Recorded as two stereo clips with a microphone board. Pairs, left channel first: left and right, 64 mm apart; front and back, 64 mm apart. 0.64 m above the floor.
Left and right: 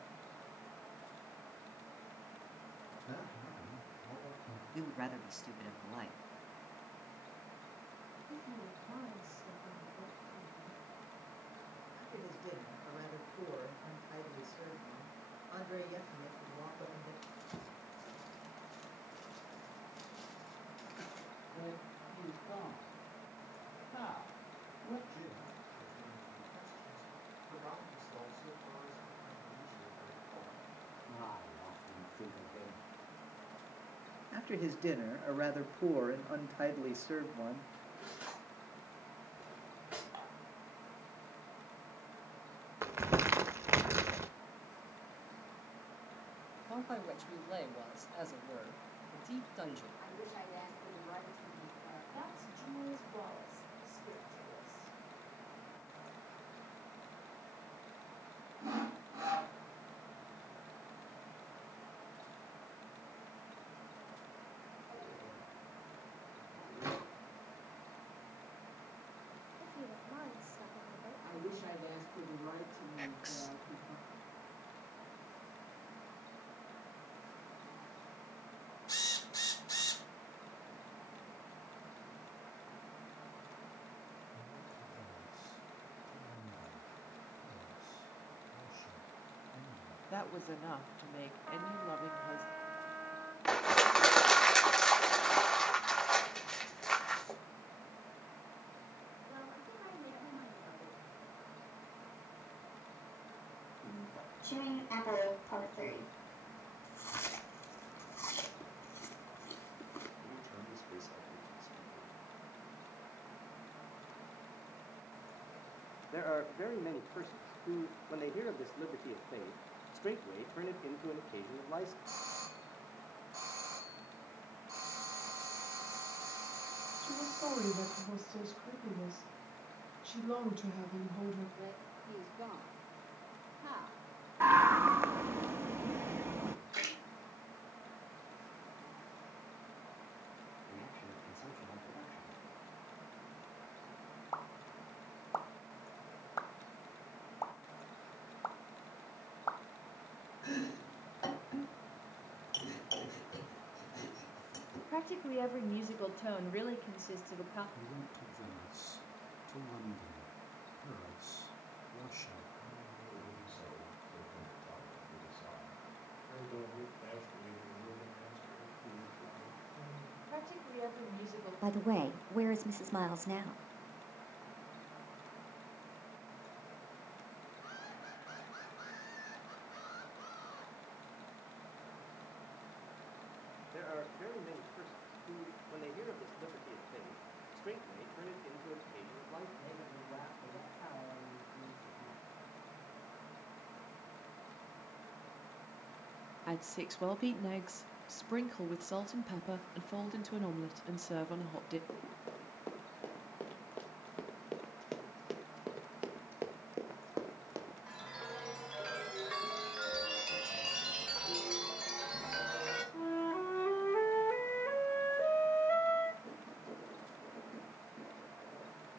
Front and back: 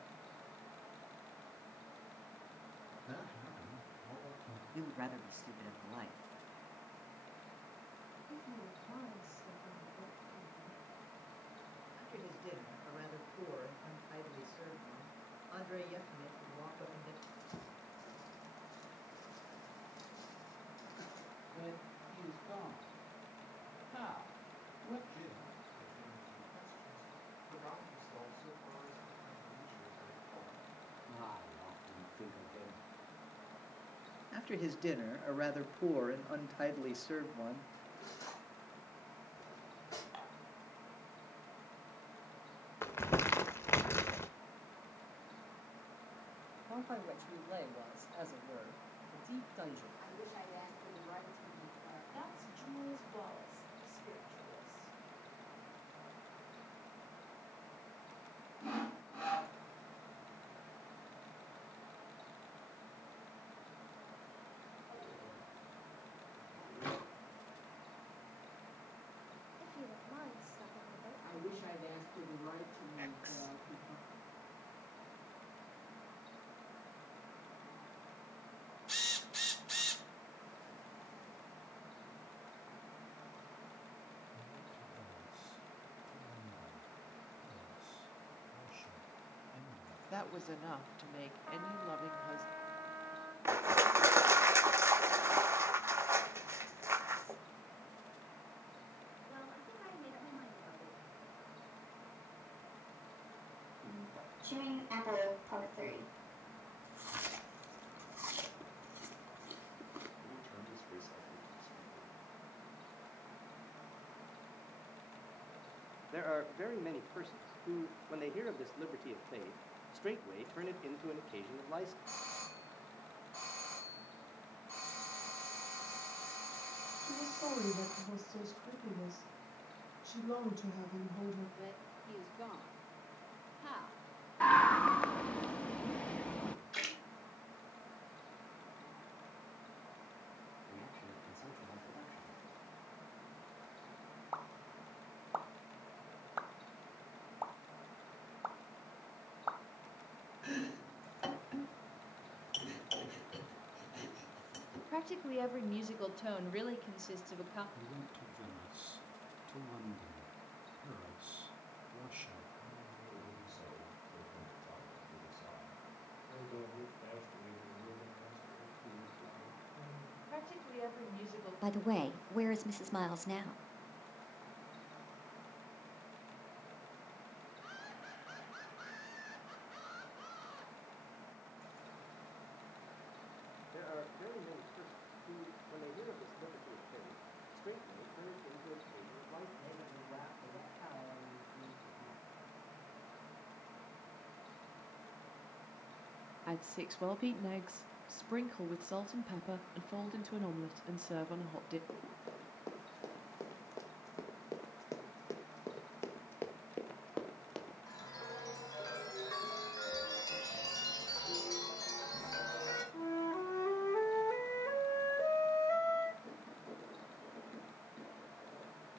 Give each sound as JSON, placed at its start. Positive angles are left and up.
{"t": 2.9, "sound": "a man speaking", "azimuth_deg": 95, "distance_m": 3.5}
{"t": 4.7, "sound": "a man speaking", "azimuth_deg": -165, "distance_m": 1.2}
{"t": 8.3, "sound": "a woman speaking", "azimuth_deg": -55, "distance_m": 5.5}
{"t": 11.9, "sound": "a man speaking", "azimuth_deg": -105, "distance_m": 2.5}
{"t": 17.2, "sound": "a drawer", "azimuth_deg": 5, "distance_m": 2.0}
{"t": 21.5, "sound": "a woman speaking", "azimuth_deg": 95, "distance_m": 2.0}
{"t": 25.1, "sound": "a man speaking", "azimuth_deg": -60, "distance_m": 7.0}
{"t": 31.1, "sound": "a man speaking", "azimuth_deg": 70, "distance_m": 1.3}
{"t": 34.3, "sound": "a man speaking", "azimuth_deg": -90, "distance_m": 0.9}
{"t": 37.7, "sound": "cutlery clinking", "azimuth_deg": -25, "distance_m": 4.0}
{"t": 40.1, "sound": "dishes clattering", "azimuth_deg": -95, "distance_m": 2.5}
{"t": 42.8, "sound": "crumpling", "azimuth_deg": -45, "distance_m": 0.5}
{"t": 46.7, "sound": "a man speaking", "azimuth_deg": -170, "distance_m": 1.0}
{"t": 50.0, "sound": "a woman speaking", "azimuth_deg": 45, "distance_m": 4.5}
{"t": 52.1, "sound": "a woman speaking", "azimuth_deg": -95, "distance_m": 4.5}
{"t": 58.6, "sound": "sawing", "azimuth_deg": -75, "distance_m": 5.0}
{"t": 64.9, "sound": "a drawer", "azimuth_deg": -60, "distance_m": 6.5}
{"t": 69.6, "sound": "a woman speaking", "azimuth_deg": -115, "distance_m": 1.3}
{"t": 71.2, "sound": "a woman speaking", "azimuth_deg": -60, "distance_m": 6.0}
{"t": 73.0, "sound": "whispering", "azimuth_deg": 180, "distance_m": 0.6}
{"t": 78.9, "sound": "a drill", "azimuth_deg": 85, "distance_m": 1.5}
{"t": 84.3, "sound": "a man speaking", "azimuth_deg": 95, "distance_m": 3.5}
{"t": 90.1, "sound": "a woman speaking", "azimuth_deg": 65, "distance_m": 0.7}
{"t": 91.5, "sound": "a trumpet", "azimuth_deg": -130, "distance_m": 1.3}
{"t": 93.5, "sound": "crushing", "azimuth_deg": 170, "distance_m": 0.5}
{"t": 99.3, "sound": "a woman speaking", "azimuth_deg": -70, "distance_m": 8.5}
{"t": 103.8, "sound": "chewing", "azimuth_deg": 130, "distance_m": 1.1}
{"t": 110.2, "sound": "a man speaking", "azimuth_deg": -65, "distance_m": 1.9}
{"t": 116.1, "sound": "a man speaking", "azimuth_deg": 100, "distance_m": 0.9}
{"t": 122.0, "sound": "a doorbell", "azimuth_deg": -70, "distance_m": 6.5}
{"t": 127.0, "sound": "a woman speaking", "azimuth_deg": -15, "distance_m": 3.5}
{"t": 131.6, "sound": "a woman speaking", "azimuth_deg": -85, "distance_m": 1.5}
{"t": 134.4, "sound": "a scream", "azimuth_deg": -60, "distance_m": 0.8}
{"t": 136.7, "sound": "a splash", "azimuth_deg": -85, "distance_m": 2.5}
{"t": 140.7, "sound": "a man speaking", "azimuth_deg": 45, "distance_m": 1.9}
{"t": 144.3, "sound": "a pop", "azimuth_deg": 120, "distance_m": 1.0}
{"t": 150.4, "sound": "chopping", "azimuth_deg": 90, "distance_m": 2.5}
{"t": 154.9, "sound": "a woman speaking", "azimuth_deg": 80, "distance_m": 1.1}
{"t": 157.8, "sound": "a man speaking", "azimuth_deg": 115, "distance_m": 1.5}
{"t": 162.6, "sound": "a man speaking", "azimuth_deg": 20, "distance_m": 4.5}
{"t": 166.3, "sound": "a man speaking", "azimuth_deg": 15, "distance_m": 3.5}
{"t": 170.3, "sound": "a woman speaking", "azimuth_deg": -70, "distance_m": 2.5}
{"t": 171.6, "sound": "a woman speaking", "azimuth_deg": -90, "distance_m": 0.6}
{"t": 177.6, "sound": "laughter", "azimuth_deg": 95, "distance_m": 3.0}
{"t": 183.7, "sound": "a man speaking", "azimuth_deg": -10, "distance_m": 1.5}
{"t": 189.6, "sound": "a man speaking", "azimuth_deg": 55, "distance_m": 4.0}
{"t": 196.5, "sound": "a woman speaking", "azimuth_deg": -170, "distance_m": 0.5}
{"t": 201.9, "sound": "running footsteps", "azimuth_deg": 45, "distance_m": 2.0}
{"t": 207.9, "sound": "a chime", "azimuth_deg": -15, "distance_m": 1.9}
{"t": 212.9, "sound": "a flute", "azimuth_deg": 40, "distance_m": 1.0}
{"t": 216.2, "sound": "writing", "azimuth_deg": -90, "distance_m": 7.5}